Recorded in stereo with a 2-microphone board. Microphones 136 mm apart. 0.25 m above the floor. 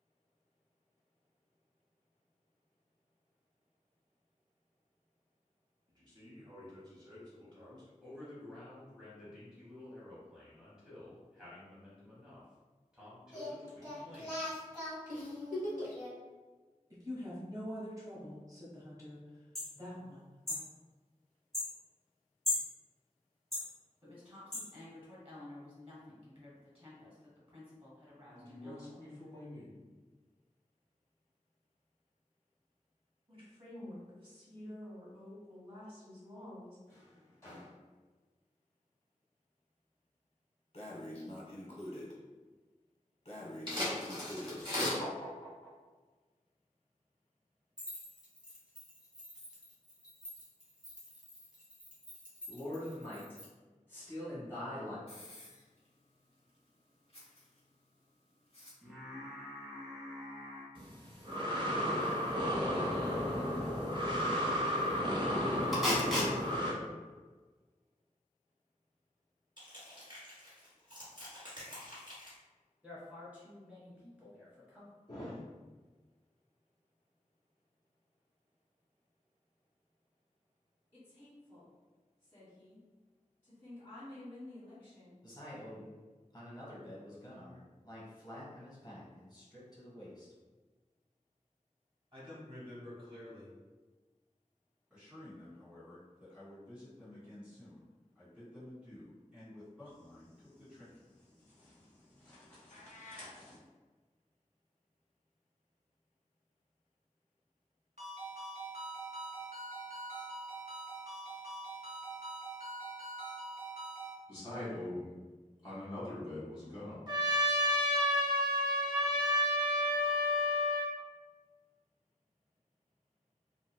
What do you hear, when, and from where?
5.9 s a man speaking: 30° right (ahead or behind), 1.1 m
8.0 s a man speaking: 5° right (ahead or behind), 1.2 m
13.3 s singing: 30° right (ahead or behind), 2.0 m
15.1 s a giggle: 70° left (ahead or behind), 0.9 m
16.9 s a woman speaking: 25° right (ahead or behind), 1.0 m
19.6 s hammering: 5° left (ahead or behind), 1.9 m
24.0 s a woman speaking: 40° right (ahead or behind), 1.3 m
28.3 s a man speaking: 25° left (ahead or behind), 1.1 m
33.3 s a woman speaking: 35° right (ahead or behind), 1.8 m
36.9 s a drawer: 20° left (ahead or behind), 2.0 m
40.7 s breathing: 50° left (ahead or behind), 0.7 m
43.7 s tearing paper: 35° right (ahead or behind), 1.4 m
45.0 s tapping: 15° left (ahead or behind), 1.0 m
47.8 s keys jangling: 5° right (ahead or behind), 1.1 m
52.5 s a man speaking: 15° left (ahead or behind), 1.5 m
55.1 s a hiss: 40° left (ahead or behind), 1.8 m
58.8 s singing: 5° right (ahead or behind), 1.0 m
60.8 s breathing: 40° right (ahead or behind), 0.7 m
65.7 s tape being pulled: centre (ahead or behind), 1.0 m
69.6 s crushing: 35° right (ahead or behind), 1.5 m
72.8 s a man speaking: 10° right (ahead or behind), 1.4 m
75.1 s a thud: 35° left (ahead or behind), 1.4 m
80.9 s a woman speaking: 15° left (ahead or behind), 1.9 m
85.2 s a man speaking: 30° left (ahead or behind), 1.2 m
92.1 s a man speaking: 40° right (ahead or behind), 1.5 m
94.9 s a man speaking: 5° right (ahead or behind), 1.9 m
99.8 s crumpling: 15° left (ahead or behind), 2.0 m
102.7 s a cat meowing: 70° left (ahead or behind), 1.4 m
108.0 s a ringtone: 65° right (ahead or behind), 1.2 m
114.3 s a man speaking: 30° left (ahead or behind), 1.8 m
117.1 s a trumpet: 35° right (ahead or behind), 0.6 m